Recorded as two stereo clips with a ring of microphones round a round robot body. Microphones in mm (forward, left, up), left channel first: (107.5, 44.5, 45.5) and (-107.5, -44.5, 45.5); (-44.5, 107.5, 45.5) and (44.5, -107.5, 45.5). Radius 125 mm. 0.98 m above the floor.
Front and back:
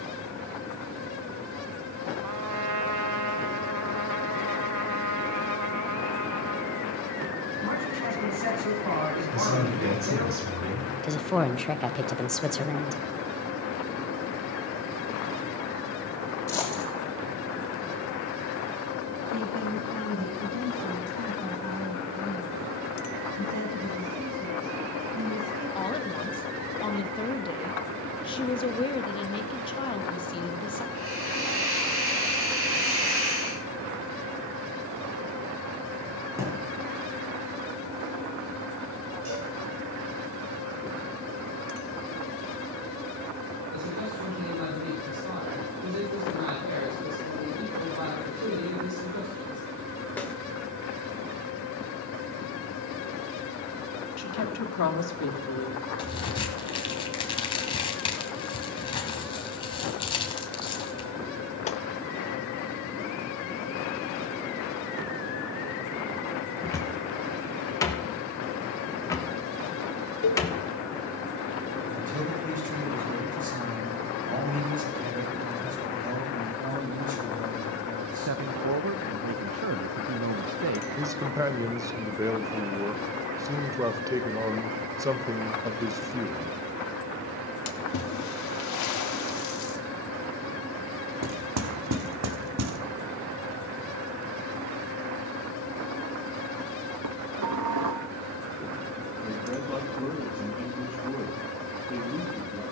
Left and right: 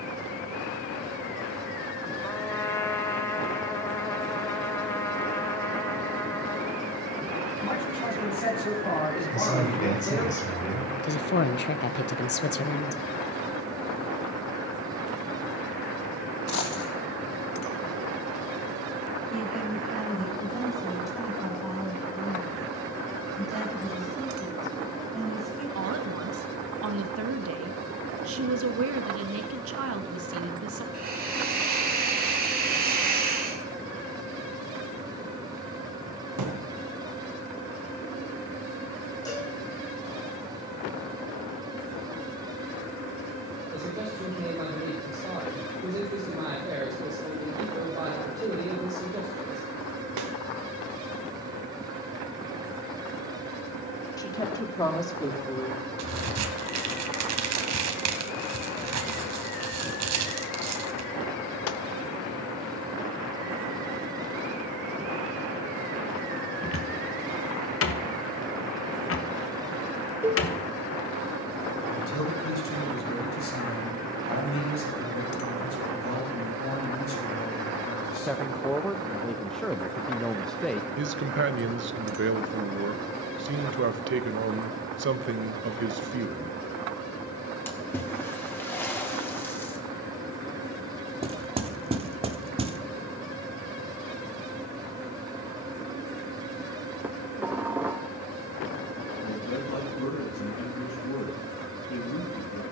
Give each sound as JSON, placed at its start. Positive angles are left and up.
{"t": 2.2, "sound": "a trumpet", "azimuth_deg": -170, "distance_m": 1.3}
{"t": 7.6, "sound": "a man speaking", "azimuth_deg": 180, "distance_m": 9.5}
{"t": 9.3, "sound": "a man speaking", "azimuth_deg": 170, "distance_m": 6.0}
{"t": 11.0, "sound": "a woman speaking", "azimuth_deg": 110, "distance_m": 0.9}
{"t": 16.5, "sound": "a dropped coin", "azimuth_deg": 100, "distance_m": 5.5}
{"t": 19.3, "sound": "a woman speaking", "azimuth_deg": -155, "distance_m": 7.0}
{"t": 25.8, "sound": "a woman speaking", "azimuth_deg": -45, "distance_m": 1.5}
{"t": 30.9, "sound": "a hiss", "azimuth_deg": -120, "distance_m": 4.0}
{"t": 36.4, "sound": "a thud", "azimuth_deg": -80, "distance_m": 2.5}
{"t": 39.2, "sound": "a cowbell", "azimuth_deg": -170, "distance_m": 7.0}
{"t": 43.7, "sound": "a man speaking", "azimuth_deg": -145, "distance_m": 3.5}
{"t": 50.2, "sound": "a snare drum", "azimuth_deg": -60, "distance_m": 2.0}
{"t": 54.2, "sound": "a woman speaking", "azimuth_deg": 40, "distance_m": 2.5}
{"t": 56.0, "sound": "a crack", "azimuth_deg": -45, "distance_m": 1.8}
{"t": 61.7, "sound": "a gunshot", "azimuth_deg": 85, "distance_m": 0.6}
{"t": 66.6, "sound": "a cupboard door", "azimuth_deg": 100, "distance_m": 1.5}
{"t": 70.2, "sound": "a cowbell", "azimuth_deg": 15, "distance_m": 2.0}
{"t": 71.9, "sound": "a man speaking", "azimuth_deg": 145, "distance_m": 6.0}
{"t": 78.2, "sound": "a man speaking", "azimuth_deg": -160, "distance_m": 0.7}
{"t": 81.0, "sound": "a man speaking", "azimuth_deg": -85, "distance_m": 1.0}
{"t": 87.7, "sound": "a splash", "azimuth_deg": 30, "distance_m": 1.6}
{"t": 91.2, "sound": "knocking", "azimuth_deg": -135, "distance_m": 1.3}
{"t": 97.0, "sound": "dishes clattering", "azimuth_deg": -150, "distance_m": 0.7}
{"t": 99.2, "sound": "a man speaking", "azimuth_deg": 120, "distance_m": 2.0}